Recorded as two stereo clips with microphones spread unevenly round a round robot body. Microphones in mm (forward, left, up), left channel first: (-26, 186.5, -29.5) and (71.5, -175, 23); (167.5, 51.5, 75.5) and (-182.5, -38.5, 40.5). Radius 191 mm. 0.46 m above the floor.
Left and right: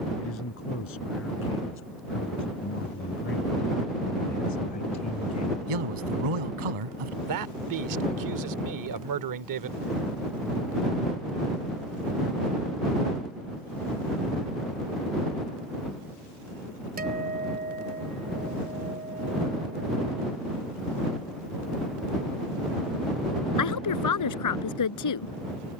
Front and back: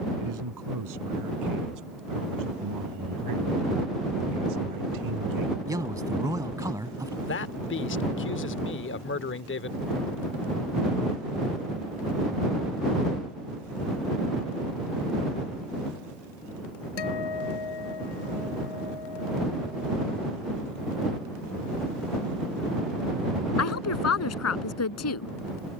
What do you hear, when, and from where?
0.2 s a man speaking: 160° left; by 5.6 s straight behind
5.7 s a man speaking: 85° right
7.2 s a man speaking: 40° right
17.0 s a guitar: 5° right
23.6 s a woman speaking: 65° left